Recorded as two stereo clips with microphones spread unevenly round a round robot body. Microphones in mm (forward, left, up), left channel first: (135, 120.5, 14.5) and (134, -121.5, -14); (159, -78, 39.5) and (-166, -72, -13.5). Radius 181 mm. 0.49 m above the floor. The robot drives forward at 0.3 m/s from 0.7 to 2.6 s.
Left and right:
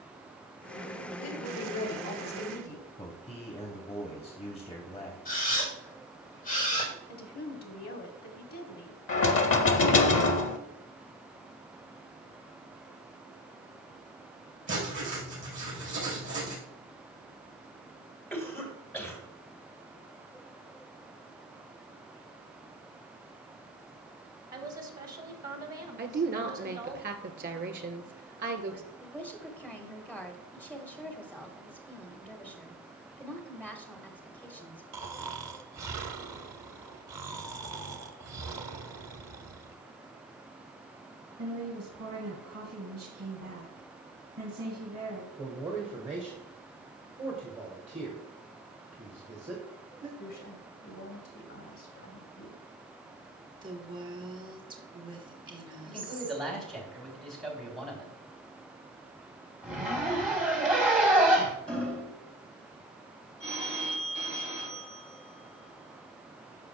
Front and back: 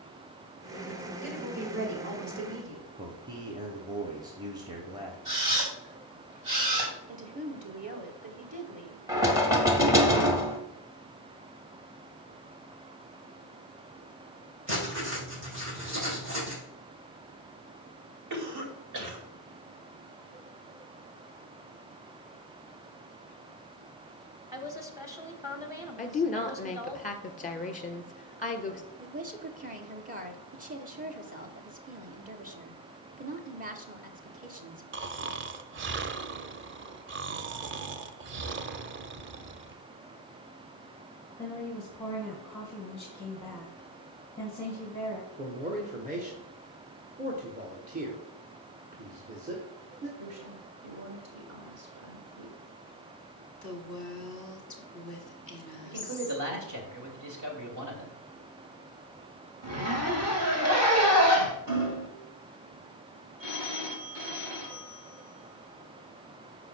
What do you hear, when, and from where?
1.2 s a woman speaking: 125° left, 1.7 m; by 2.9 s 135° left, 2.0 m
3.0 s a man speaking: 140° left, 0.9 m
5.2 s a camera shutter: 155° left, 4.5 m
7.1 s a woman speaking: 125° left, 1.1 m
9.1 s knocking: 115° left, 0.6 m
14.7 s writing: 125° right, 4.5 m
18.3 s a cough: 170° right, 2.5 m
24.5 s a woman speaking: 115° right, 1.4 m
26.0 s a woman speaking: 70° right, 1.4 m
29.0 s a woman speaking: 160° right, 1.1 m
34.9 s snoring: 120° right, 0.5 m
41.4 s a woman speaking: 90° right, 1.8 m
45.4 s a man speaking: 140° right, 1.2 m
50.2 s a woman speaking: 140° left, 2.5 m
53.6 s a woman speaking: 100° right, 1.4 m
55.9 s a man speaking: 160° right, 3 m
59.6 s a zipper: 150° right, 2.0 m
61.7 s hammering: 165° right, 1.7 m
63.4 s a phone ringing: 130° right, 3 m